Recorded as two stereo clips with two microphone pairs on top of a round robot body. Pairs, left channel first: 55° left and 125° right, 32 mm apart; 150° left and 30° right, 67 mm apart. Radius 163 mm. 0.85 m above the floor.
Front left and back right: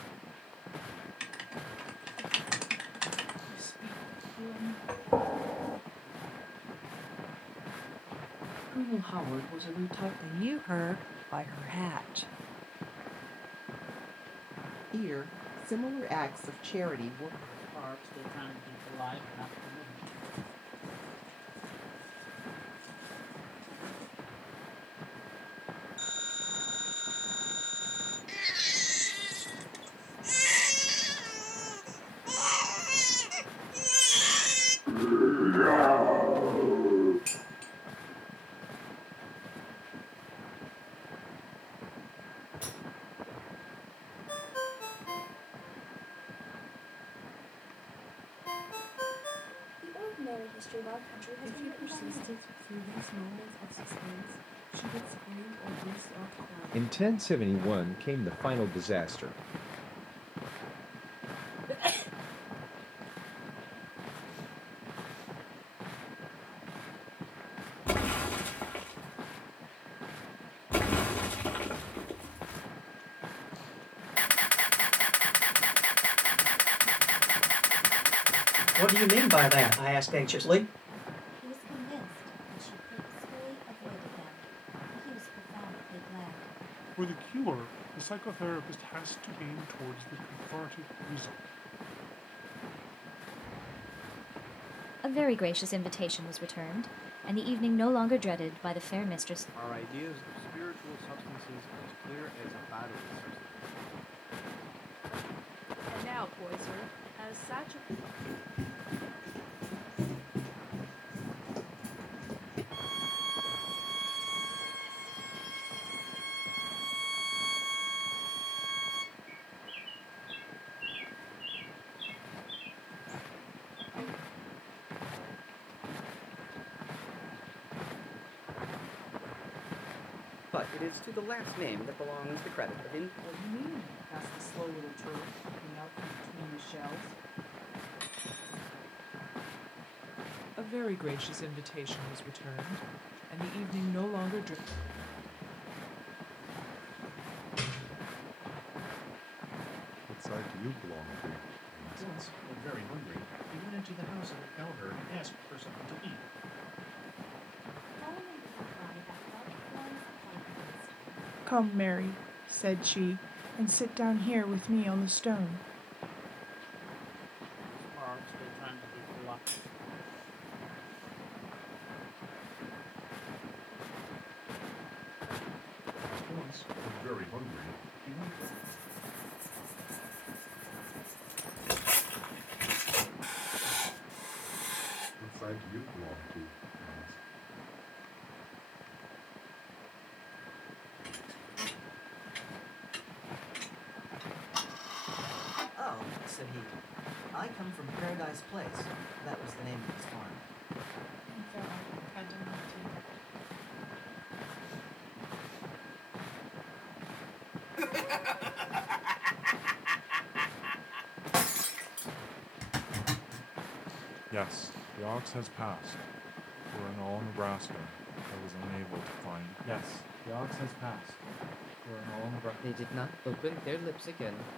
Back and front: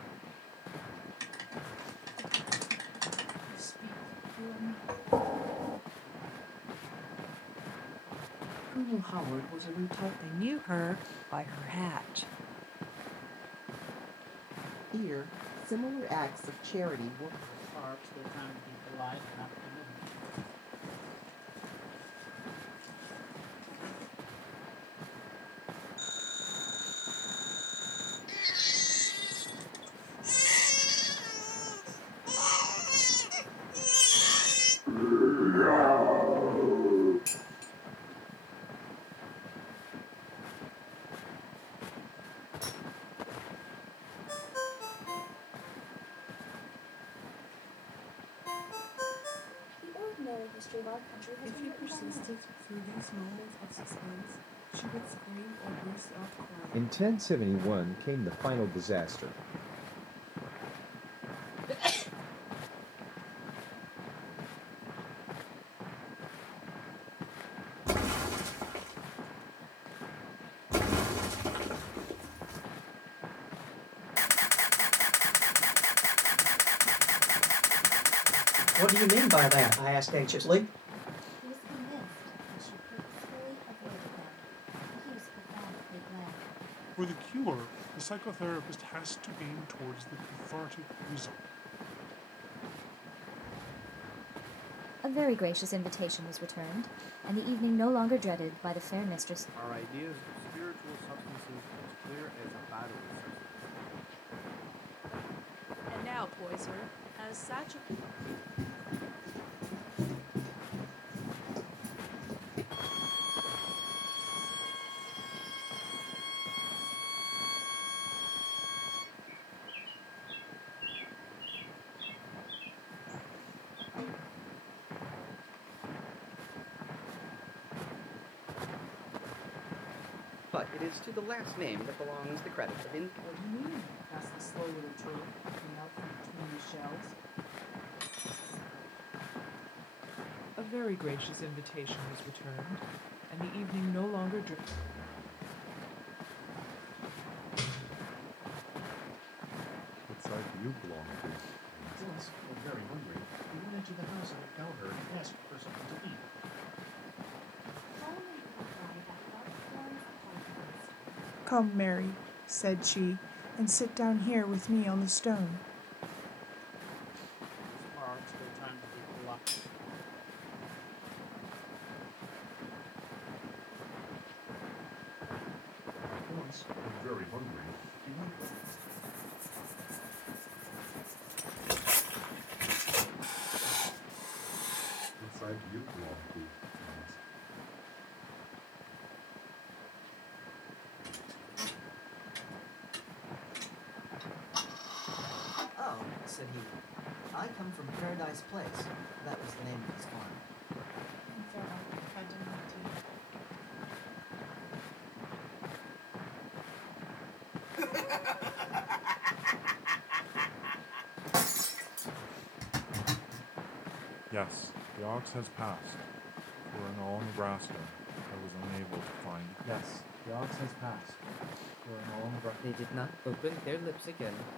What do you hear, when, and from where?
1.2 s writing: 60° right, 1.0 m
3.5 s a woman speaking: 115° left, 2 m
4.9 s a gunshot: 25° right, 0.7 m
8.7 s a woman speaking: 80° right, 1.3 m
10.2 s a woman speaking: 90° right, 0.5 m
14.9 s a woman speaking: 50° right, 0.8 m
17.4 s a man speaking: 120° left, 1.8 m
20.1 s a drawer: 145° right, 0.6 m
26.0 s a phone ringing: 75° right, 3 m
28.3 s a baby crying: 150° left, 0.6 m
34.9 s a scream: 50° right, 3 m
37.3 s dishes clattering: 125° left, 1.1 m
42.6 s cutlery clinking: 70° right, 3 m
44.3 s a ringtone: 95° left, 1.2 m
49.8 s a woman speaking: 150° left, 2.5 m
51.5 s a woman speaking: 150° right, 1.1 m
56.7 s a man speaking: 40° right, 0.6 m
61.7 s a sneeze: 130° right, 0.9 m
67.8 s an explosion: 5° left, 0.5 m
74.2 s a camera shutter: 100° left, 0.6 m
78.8 s a man speaking: 50° right, 2.5 m
81.4 s a woman speaking: 30° right, 1.9 m
87.0 s a man speaking: 75° left, 0.7 m
93.4 s a sliding door: 60° right, 1.9 m
95.0 s a woman speaking: 5° right, 0.6 m
99.5 s a man speaking: 25° left, 0.8 m
105.9 s a woman speaking: 110° right, 0.8 m
107.9 s running footsteps: 25° right, 1.1 m; by 112.6 s 60° right, 3 m
112.7 s a violin: 165° left, 2 m
119.3 s a bird: 40° right, 3 m
124.0 s a snare drum: 70° right, 1.5 m
130.5 s a man speaking: 45° left, 0.8 m
133.2 s a woman speaking: 135° left, 1.4 m
138.0 s cutlery clinking: 90° left, 1.2 m
140.6 s a woman speaking: 145° left, 0.8 m
144.7 s a rattle: 130° left, 2.5 m
150.1 s a man speaking: 130° left, 0.8 m
152.0 s a man speaking: 45° right, 2.0 m
158.0 s a woman speaking: 60° right, 3.5 m
161.5 s a woman speaking: 170° right, 0.6 m
167.6 s a man speaking: 170° right, 1.4 m
169.5 s cutlery clinking: 120° right, 0.6 m
176.3 s a man speaking: 80° right, 2.5 m
178.4 s tearing paper: 25° left, 0.7 m
183.2 s writing: 150° left, 2.5 m
185.2 s a man speaking: 90° right, 2.5 m
191.0 s a thud: 60° right, 2 m
194.2 s ticking: 140° left, 2 m
195.8 s a man speaking: 155° left, 2.5 m
201.3 s a woman speaking: 115° left, 2.5 m
207.8 s laughter: 135° left, 1.5 m
211.3 s breaking glass: 60° right, 0.7 m
212.6 s a zipper: 50° right, 3.5 m
214.3 s a man speaking: 75° right, 0.7 m
219.7 s a man speaking: 50° right, 1.2 m
222.6 s a man speaking: 95° left, 0.7 m